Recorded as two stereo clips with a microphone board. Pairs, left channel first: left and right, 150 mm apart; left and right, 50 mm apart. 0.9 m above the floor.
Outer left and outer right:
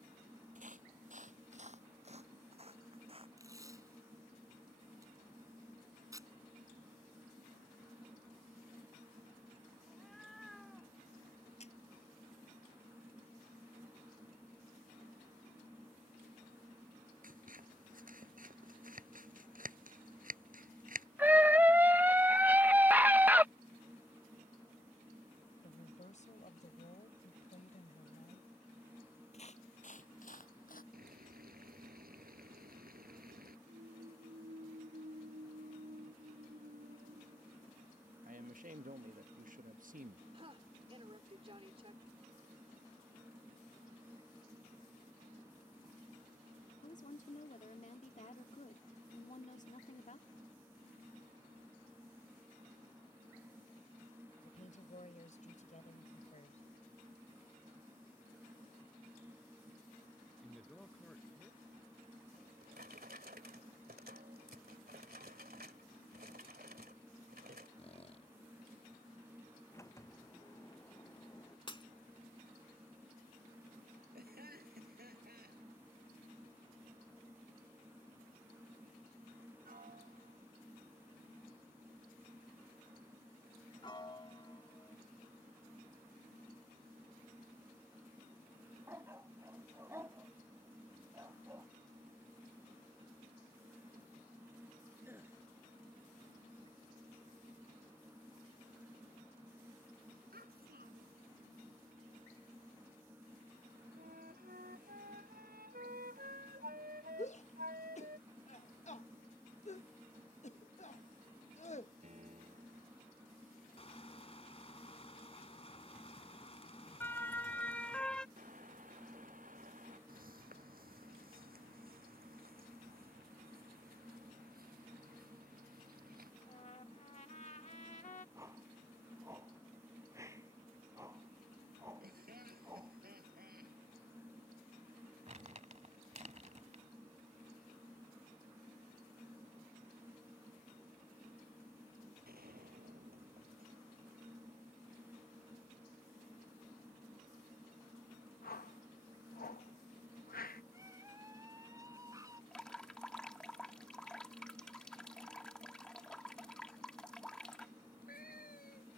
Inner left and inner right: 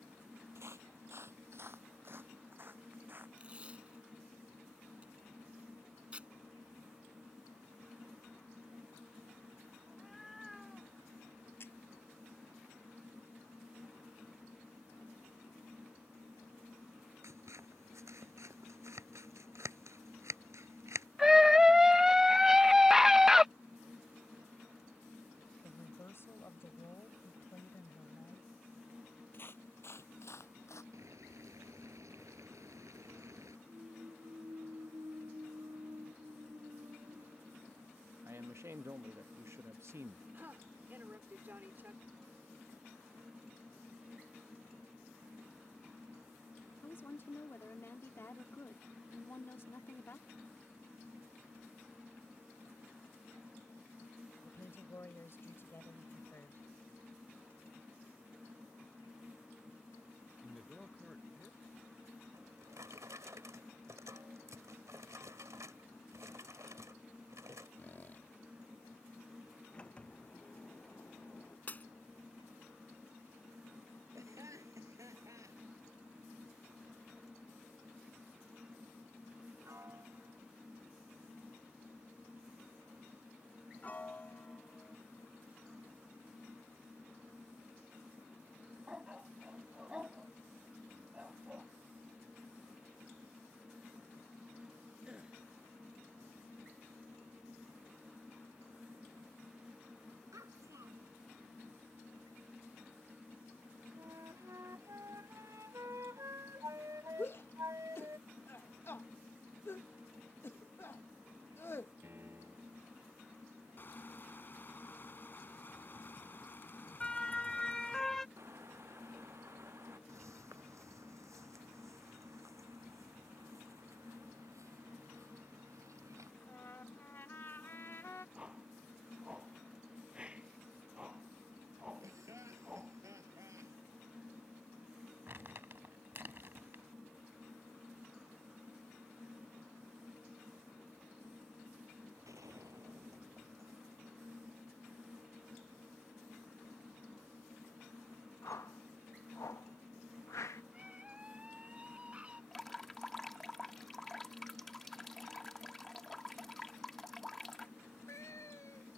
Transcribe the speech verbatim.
Ashamed only that you should have seen me. Huh, interrupted Johnny Chuck. I always want to know whether a man be bad or good, and one knows nothing about it. The painted warriors do together with the third. In the dog cart pit?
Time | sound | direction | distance
0.6 | footsteps | 60° right (ahead or behind) | ?
3.4 | tape being pulled | 20° right (ahead or behind) | ?
9.9 | a cat meowing | centre (ahead or behind) | ?
11.6 | a camera shutter | 45° left (ahead or behind) | ?
17.2 | scissors | 65° right (ahead or behind) | ?
21.2 | a scream | 10° right (ahead or behind) | ?
25.6 | a woman speaking | 50° left (ahead or behind) | ?
29.3 | footsteps | 45° left (ahead or behind) | ?
30.9 | boiling | 80° right | ?
33.7 | a clunk | 85° right | ?
38.2 | a man speaking | 60° right (ahead or behind) | ?
40.3 | a woman speaking | 40° right (ahead or behind) | ?
46.8 | a woman speaking | 55° left (ahead or behind) | ?
54.4 | a woman speaking | 50° left (ahead or behind) | ?
60.4 | a man speaking | centre (ahead or behind) | ?
62.3 | a drawer | 85° right | ?
67.8 | a squeak | 40° left (ahead or behind) | ?
69.7 | a sliding door | 20° left (ahead or behind) | ?
71.7 | breaking glass | 35° left (ahead or behind) | ?
74.2 | laughter | 90° right | ?
79.7 | a piano | 70° right (ahead or behind) | ?
83.8 | a piano | 30° left (ahead or behind) | ?
88.9 | a dog barking | 20° right (ahead or behind) | ?
95.0 | a gasp | 15° right (ahead or behind) | ?
100.3 | a child speaking | 85° right | ?
104.0 | a flute | 80° right | ?
107.2 | a shout | 50° left (ahead or behind) | ?
112.0 | a piano | 50° right (ahead or behind) | ?
113.8 | crushing | 40° left (ahead or behind) | ?
117.0 | a siren | 15° left (ahead or behind) | ?
118.4 | crushing | 60° right (ahead or behind) | ?
120.1 | footsteps | 70° right (ahead or behind) | ?
126.4 | a trumpet | 50° left (ahead or behind) | ?
128.3 | a whoosh | 20° right (ahead or behind) | ?
132.0 | laughter | 80° right | ?
135.3 | crumpling | 50° right (ahead or behind) | ?
142.2 | a gunshot | 80° right | ?
148.4 | a whoosh | 70° left (ahead or behind) | ?
150.7 | a scream | 20° right (ahead or behind) | ?
152.5 | dripping | 5° left (ahead or behind) | ?
157.8 | a cat meowing | 75° left (ahead or behind) | ?